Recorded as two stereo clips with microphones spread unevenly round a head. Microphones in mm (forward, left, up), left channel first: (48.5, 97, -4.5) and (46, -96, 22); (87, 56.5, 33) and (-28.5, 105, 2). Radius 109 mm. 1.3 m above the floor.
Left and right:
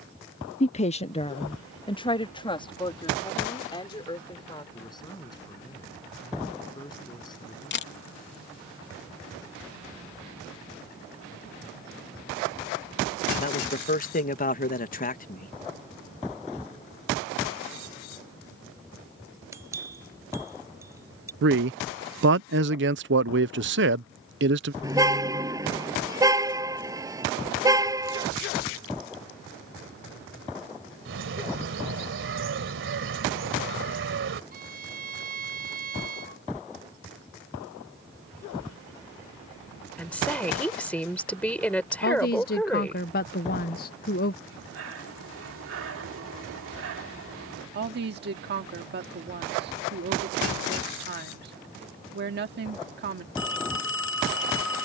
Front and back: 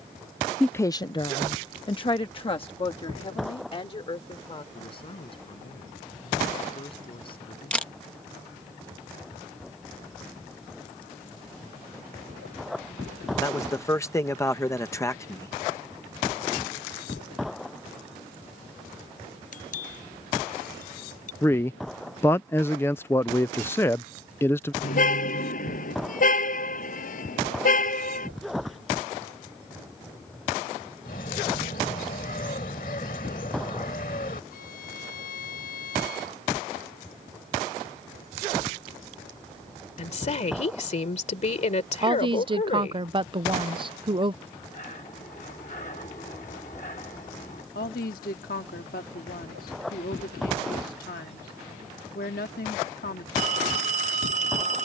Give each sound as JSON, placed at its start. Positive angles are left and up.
{"t": 0.6, "sound": "a woman speaking", "azimuth_deg": 80}
{"t": 4.7, "sound": "a man speaking", "azimuth_deg": 20}
{"t": 7.7, "sound": "a camera shutter", "azimuth_deg": 60}
{"t": 13.4, "sound": "a man speaking", "azimuth_deg": 50}
{"t": 19.5, "sound": "a bell", "azimuth_deg": -15}
{"t": 21.4, "sound": "a man speaking", "azimuth_deg": -105}
{"t": 24.8, "sound": "a car horn", "azimuth_deg": -20}
{"t": 31.1, "sound": "a bird", "azimuth_deg": -75}
{"t": 34.5, "sound": "a violin", "azimuth_deg": -50}
{"t": 40.0, "sound": "a woman speaking", "azimuth_deg": 5}
{"t": 42.0, "sound": "a woman speaking", "azimuth_deg": 125}
{"t": 44.4, "sound": "breathing", "azimuth_deg": -80}
{"t": 47.7, "sound": "a woman speaking", "azimuth_deg": -55}
{"t": 53.4, "sound": "a phone ringing", "azimuth_deg": 130}